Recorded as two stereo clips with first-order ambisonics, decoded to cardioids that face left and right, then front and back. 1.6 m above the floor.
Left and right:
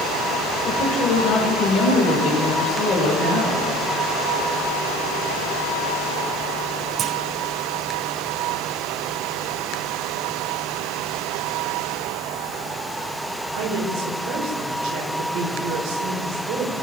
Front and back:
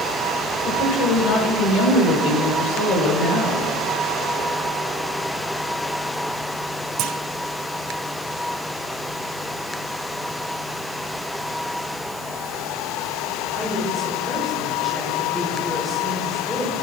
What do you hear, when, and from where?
0.7 s a woman speaking: 35° left, 7 m
7.0 s a clunk: 150° right, 0.9 m
13.5 s a woman speaking: 90° right, 5 m